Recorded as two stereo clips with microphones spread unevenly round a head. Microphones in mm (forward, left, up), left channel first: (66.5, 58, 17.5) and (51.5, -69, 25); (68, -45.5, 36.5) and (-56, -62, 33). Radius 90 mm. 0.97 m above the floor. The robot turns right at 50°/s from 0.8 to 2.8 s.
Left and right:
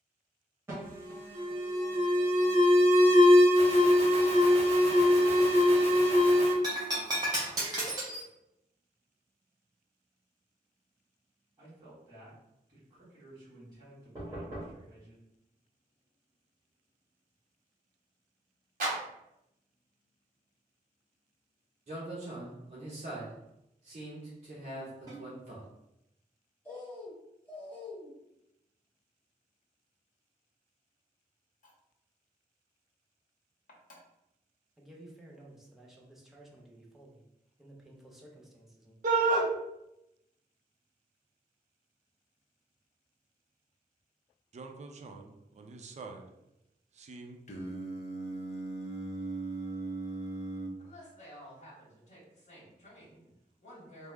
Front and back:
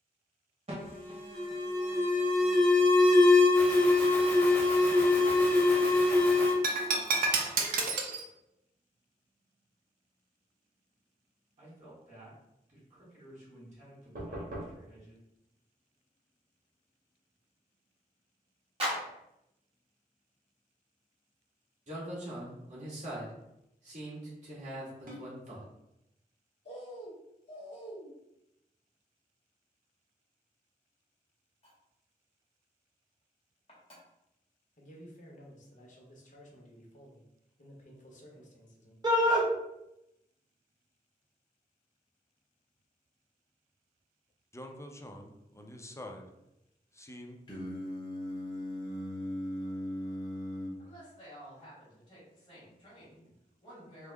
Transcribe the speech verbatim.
John Valjean, on his side, seemed to have but one thought. I give you fair notice that I shall discharge my duty fully in the painful circumstances. John Valjean, on his side, seemed to... Unless they all happen to take the same train, one pair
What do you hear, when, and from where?
0.7 s an alarm: 170° right, 1.1 m; by 6.5 s 70° right, 1.1 m
6.6 s breaking glass: 165° right, 0.5 m
11.6 s a man speaking: 160° right, 1.8 m
14.2 s knocking: 170° right, 1.1 m
18.8 s a clap: 135° right, 1.5 m
21.9 s a man speaking: 145° right, 1.6 m
25.1 s a snare drum: 165° right, 1.0 m
26.6 s a bird: 10° left, 1.1 m
31.6 s cutlery clinking: 65° left, 0.9 m
34.8 s a man speaking: 5° right, 1.0 m
39.0 s a shout: 120° right, 1.3 m
44.5 s a man speaking: 65° right, 0.5 m
47.5 s singing: 65° left, 0.7 m
50.8 s a woman speaking: 65° left, 1.1 m